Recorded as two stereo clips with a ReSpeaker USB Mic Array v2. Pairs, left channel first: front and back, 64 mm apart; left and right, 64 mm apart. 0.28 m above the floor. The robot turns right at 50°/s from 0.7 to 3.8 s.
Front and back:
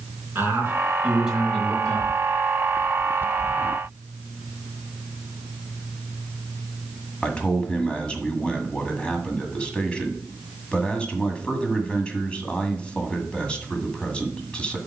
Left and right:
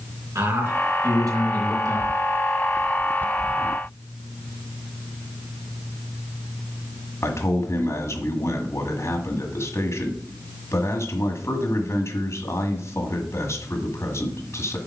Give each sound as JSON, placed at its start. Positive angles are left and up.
{"t": 0.3, "sound": "a man speaking", "azimuth_deg": -125, "distance_m": 4.0}
{"t": 7.2, "sound": "a man speaking", "azimuth_deg": 70, "distance_m": 1.6}